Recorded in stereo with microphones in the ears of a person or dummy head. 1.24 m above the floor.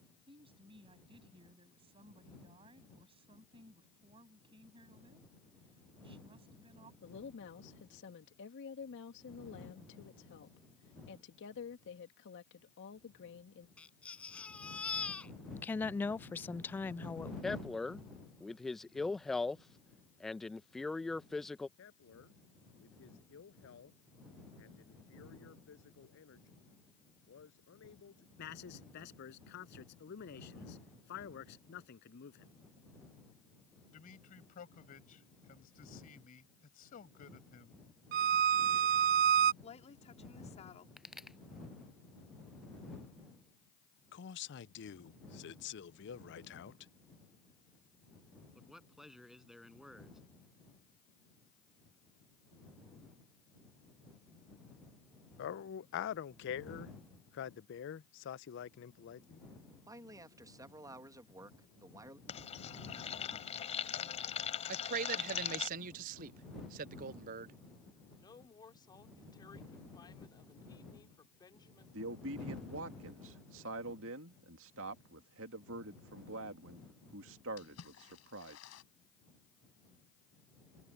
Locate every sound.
0.3 s a woman speaking: 25° right (ahead or behind)
7.0 s a woman speaking: 70° left (ahead or behind)
13.8 s a baby crying: 10° left (ahead or behind)
15.5 s a woman speaking: 15° left (ahead or behind)
17.4 s a man speaking: 5° left (ahead or behind)
21.8 s a man speaking: 65° left (ahead or behind)
28.4 s a man speaking: 55° left (ahead or behind)
33.9 s a man speaking: 40° left (ahead or behind)
38.1 s a violin: 40° right (ahead or behind)
39.6 s a woman speaking: 35° left (ahead or behind)
41.0 s a pop: 5° right (ahead or behind)
44.1 s a man speaking: 60° left (ahead or behind)
48.5 s a man speaking: 5° right (ahead or behind)
55.4 s a man speaking: 60° left (ahead or behind)
59.9 s a man speaking: 15° right (ahead or behind)
62.3 s frying: 30° left (ahead or behind)
64.7 s a man speaking: 50° right (ahead or behind)
68.2 s a woman speaking: 20° left (ahead or behind)
71.9 s a man speaking: 75° right (ahead or behind)
77.6 s a splash: 80° left